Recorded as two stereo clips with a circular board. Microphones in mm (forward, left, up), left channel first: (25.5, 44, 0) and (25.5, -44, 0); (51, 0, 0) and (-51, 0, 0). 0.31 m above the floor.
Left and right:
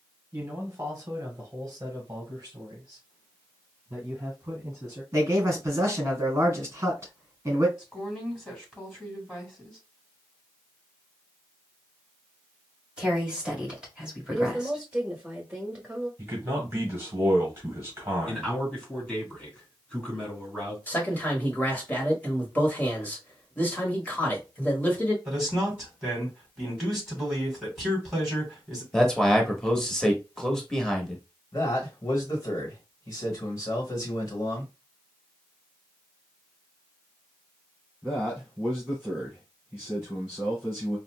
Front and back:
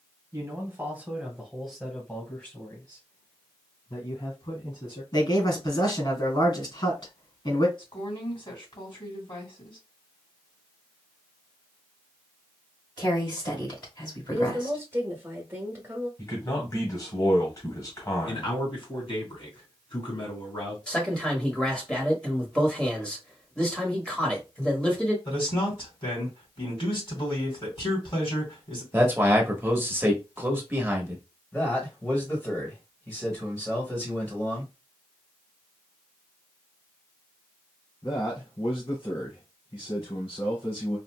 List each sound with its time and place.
0.3 s a man speaking: 145° right, 1.2 m; by 5.0 s 30° right, 2.5 m
5.1 s a man speaking: 30° right, 2.5 m
7.8 s a woman speaking: 5° left, 2.5 m
13.0 s a woman speaking: 15° right, 2.0 m
14.3 s a woman speaking: 150° right, 0.9 m
16.2 s a man speaking: 40° right, 1.5 m
18.2 s a man speaking: 10° left, 2.5 m
20.9 s a man speaking: 65° left, 1.1 m
25.2 s a man speaking: 5° right, 2.5 m
28.9 s a man speaking: 160° left, 0.9 m
31.5 s a man speaking: 65° left, 1.2 m
38.0 s a man speaking: 5° right, 2 m